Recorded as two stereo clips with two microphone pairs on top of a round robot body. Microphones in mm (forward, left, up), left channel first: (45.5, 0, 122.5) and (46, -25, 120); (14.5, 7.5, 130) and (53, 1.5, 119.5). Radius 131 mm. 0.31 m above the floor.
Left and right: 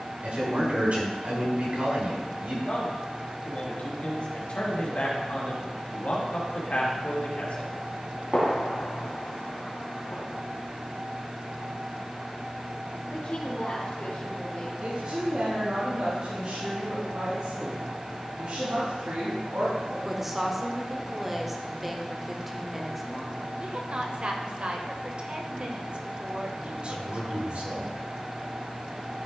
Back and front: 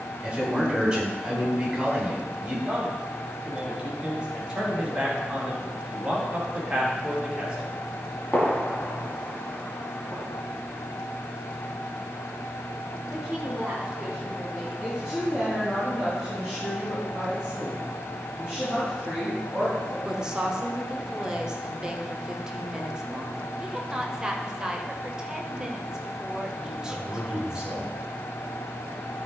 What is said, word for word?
If it weren't urgent, I wouldn't be calling you. You'd Got it. Command the toucans and turn his back on them to walk up the path toward the castle. The king laughed good humoredly. If two men are not enough to ensure you a quiet sleep, you should hunt three or four. With saucing with the fillets and bake for fifteen minutes longer. He had not sat beside her for ten minutes before each. A brilliant song.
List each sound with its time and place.
0.2 s a man speaking: 70° right, 4 m
2.7 s a man speaking: 55° left, 3.5 m
8.3 s a gunshot: 120° left, 2.5 m
13.0 s a woman speaking: 70° left, 3 m
14.8 s a woman speaking: 85° right, 4.5 m
20.1 s a woman speaking: 25° right, 1.6 m
23.6 s a woman speaking: 65° right, 1.7 m
26.9 s a man speaking: 75° right, 4.5 m